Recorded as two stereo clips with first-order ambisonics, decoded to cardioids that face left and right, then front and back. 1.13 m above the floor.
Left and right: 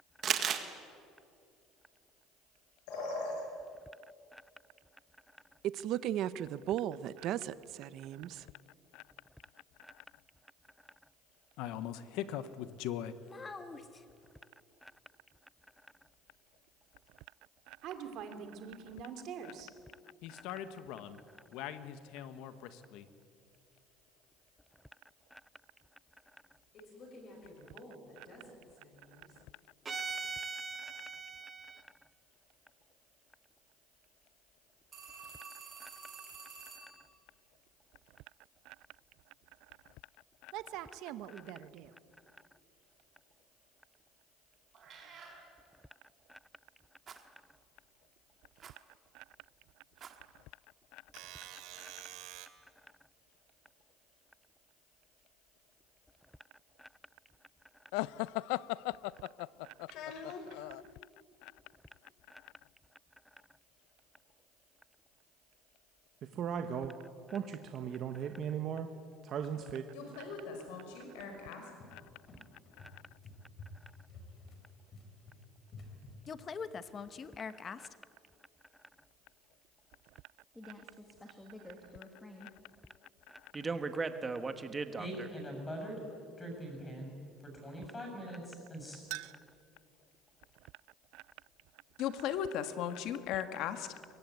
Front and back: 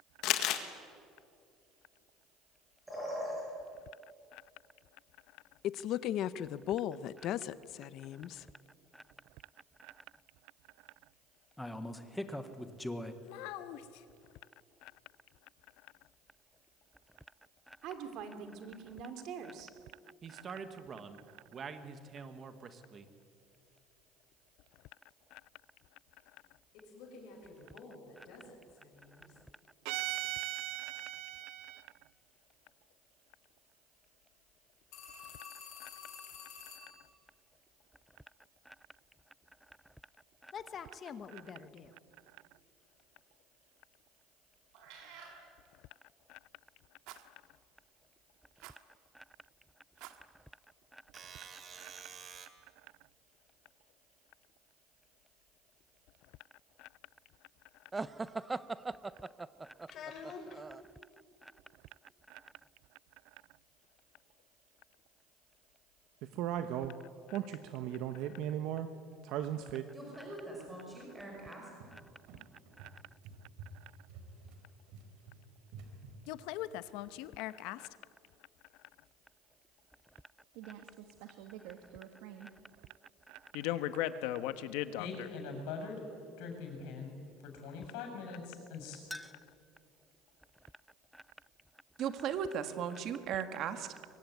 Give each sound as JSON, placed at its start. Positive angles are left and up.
{"t": 0.2, "sound": "crumpling", "azimuth_deg": -35, "distance_m": 1.7}
{"t": 2.9, "sound": "a bird", "azimuth_deg": 95, "distance_m": 8.5}
{"t": 5.6, "sound": "a woman speaking", "azimuth_deg": -45, "distance_m": 0.7}
{"t": 11.6, "sound": "a man speaking", "azimuth_deg": 85, "distance_m": 1.3}
{"t": 13.2, "sound": "a child speaking", "azimuth_deg": 15, "distance_m": 1.5}
{"t": 17.8, "sound": "a woman speaking", "azimuth_deg": -135, "distance_m": 2.5}
{"t": 20.2, "sound": "a man speaking", "azimuth_deg": 115, "distance_m": 1.5}
{"t": 26.7, "sound": "a woman speaking", "azimuth_deg": 30, "distance_m": 6.5}
{"t": 29.9, "sound": "a violin", "azimuth_deg": -160, "distance_m": 1.1}
{"t": 34.9, "sound": "a phone ringing", "azimuth_deg": -25, "distance_m": 6.5}
{"t": 40.5, "sound": "a woman speaking", "azimuth_deg": -60, "distance_m": 1.2}
{"t": 44.7, "sound": "a cat meowing", "azimuth_deg": -150, "distance_m": 5.5}
{"t": 47.1, "sound": "a rattle", "azimuth_deg": -155, "distance_m": 1.5}
{"t": 51.1, "sound": "a buzzer", "azimuth_deg": -115, "distance_m": 1.6}
{"t": 57.9, "sound": "laughter", "azimuth_deg": 100, "distance_m": 0.5}
{"t": 59.9, "sound": "a child speaking", "azimuth_deg": 50, "distance_m": 3.0}
{"t": 66.2, "sound": "a man speaking", "azimuth_deg": -145, "distance_m": 1.1}
{"t": 69.9, "sound": "a woman speaking", "azimuth_deg": 95, "distance_m": 5.5}
{"t": 71.8, "sound": "a cupboard door", "azimuth_deg": 150, "distance_m": 4.5}
{"t": 76.3, "sound": "a woman speaking", "azimuth_deg": 20, "distance_m": 0.9}
{"t": 80.5, "sound": "a woman speaking", "azimuth_deg": 175, "distance_m": 1.8}
{"t": 83.5, "sound": "a man speaking", "azimuth_deg": -15, "distance_m": 1.2}
{"t": 85.0, "sound": "a woman speaking", "azimuth_deg": 10, "distance_m": 7.0}
{"t": 89.1, "sound": "a clink", "azimuth_deg": -85, "distance_m": 0.8}
{"t": 92.0, "sound": "a woman speaking", "azimuth_deg": 130, "distance_m": 1.5}